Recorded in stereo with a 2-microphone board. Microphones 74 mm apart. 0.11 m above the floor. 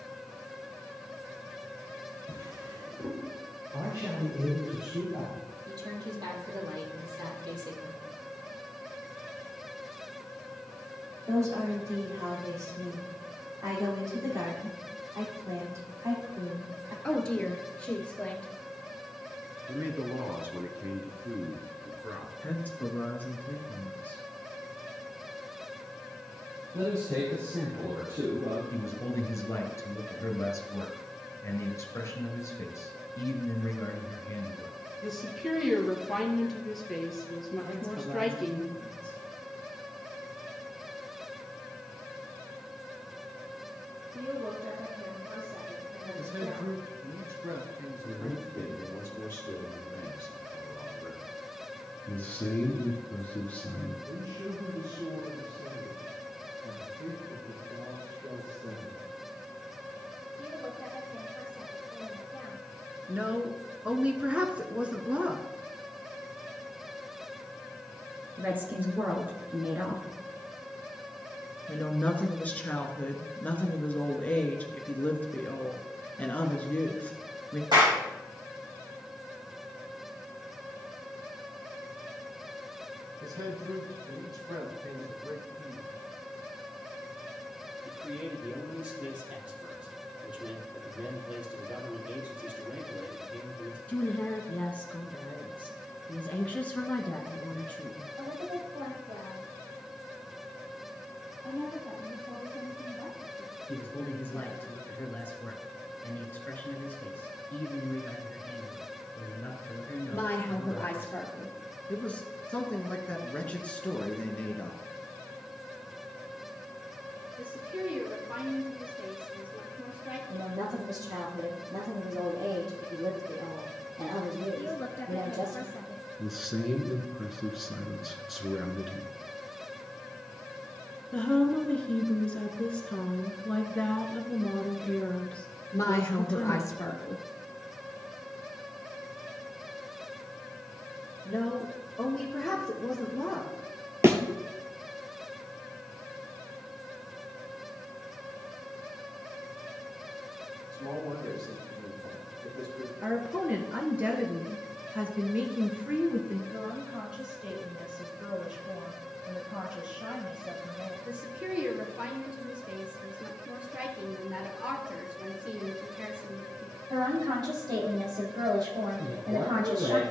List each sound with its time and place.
2.3 s a drawer: 60° right (ahead or behind), 4.5 m
3.7 s a man speaking: 45° right (ahead or behind), 3 m
5.7 s a woman speaking: 70° right (ahead or behind), 3.5 m
11.3 s a woman speaking: 45° right (ahead or behind), 5 m
17.0 s a woman speaking: 15° left (ahead or behind), 1.7 m
19.7 s a man speaking: 30° right (ahead or behind), 1.3 m
22.4 s a man speaking: 25° left (ahead or behind), 1.1 m
26.7 s a man speaking: 45° right (ahead or behind), 3.5 m
28.7 s a man speaking: 40° left (ahead or behind), 1.9 m
35.0 s a woman speaking: centre (ahead or behind), 2 m
37.6 s a man speaking: 35° right (ahead or behind), 4 m
44.1 s a woman speaking: 50° right (ahead or behind), 4.5 m
46.2 s a man speaking: 40° right (ahead or behind), 2.0 m
48.0 s a man speaking: 25° left (ahead or behind), 3 m
52.1 s a man speaking: 20° left (ahead or behind), 2 m
54.0 s a man speaking: 60° right (ahead or behind), 4 m
60.4 s a woman speaking: 20° right (ahead or behind), 3.5 m
63.1 s a woman speaking: 15° right (ahead or behind), 1.1 m
68.4 s a woman speaking: 25° right (ahead or behind), 1.7 m
71.7 s a woman speaking: 20° left (ahead or behind), 1.2 m
77.7 s a clap: 75° right (ahead or behind), 4.5 m
83.2 s a man speaking: 70° right (ahead or behind), 4.5 m
87.8 s a man speaking: 15° right (ahead or behind), 3.5 m
93.9 s a woman speaking: 20° left (ahead or behind), 1.1 m
98.2 s a woman speaking: 70° right (ahead or behind), 5 m
101.4 s a woman speaking: 30° right (ahead or behind), 3 m
103.7 s a man speaking: 25° left (ahead or behind), 1.9 m
110.1 s a woman speaking: 30° left (ahead or behind), 2.0 m
111.9 s a man speaking: 15° left (ahead or behind), 1.2 m
117.4 s a woman speaking: 20° right (ahead or behind), 2.5 m
120.3 s a woman speaking: 65° right (ahead or behind), 4.5 m
124.6 s a woman speaking: 30° left (ahead or behind), 1.2 m
126.2 s a man speaking: centre (ahead or behind), 1.2 m
131.1 s a woman speaking: 15° left (ahead or behind), 1.3 m
135.7 s a woman speaking: 45° left (ahead or behind), 1.6 m
141.2 s a woman speaking: 5° left (ahead or behind), 2.5 m
144.0 s a thud: 35° right (ahead or behind), 1.0 m
150.7 s a man speaking: 75° right (ahead or behind), 5 m
153.0 s a woman speaking: 25° right (ahead or behind), 1.5 m
156.5 s a woman speaking: 15° right (ahead or behind), 3.5 m
161.1 s a woman speaking: 15° right (ahead or behind), 2.0 m
166.9 s a woman speaking: 70° right (ahead or behind), 3.5 m
169.0 s a man speaking: 55° right (ahead or behind), 3 m